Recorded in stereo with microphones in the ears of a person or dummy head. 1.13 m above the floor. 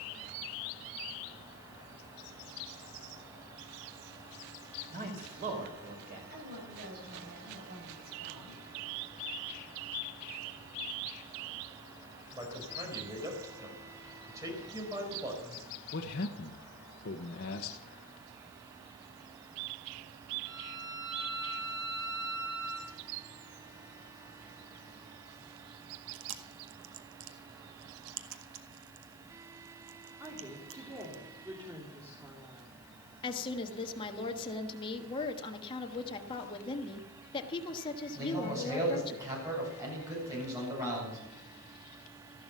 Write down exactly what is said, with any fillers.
Ninth floor, we'll get. My companion made up to him, taking him by the button. What happened? Odin asked. I did today, returned the Starlight. As soon as this my lord said unto me words on account of which I thought within me, that people such as you was hailed as the capper of any good things on the round.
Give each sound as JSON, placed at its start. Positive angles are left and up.
{"t": 4.9, "sound": "a man speaking", "side_deg": -45, "distance_m": 4.5}
{"t": 6.3, "sound": "a woman speaking", "side_deg": -55, "distance_m": 7.5}
{"t": 12.3, "sound": "a man speaking", "side_deg": -20, "distance_m": 4.5}
{"t": 15.9, "sound": "a man speaking", "side_deg": 50, "distance_m": 1.1}
{"t": 20.4, "sound": "a violin", "side_deg": -20, "distance_m": 5.0}
{"t": 26.1, "sound": "chewing", "side_deg": -70, "distance_m": 1.8}
{"t": 30.2, "sound": "a woman speaking", "side_deg": -20, "distance_m": 3.0}
{"t": 33.2, "sound": "a woman speaking", "side_deg": 25, "distance_m": 1.4}
{"t": 38.1, "sound": "a man speaking", "side_deg": -20, "distance_m": 8.5}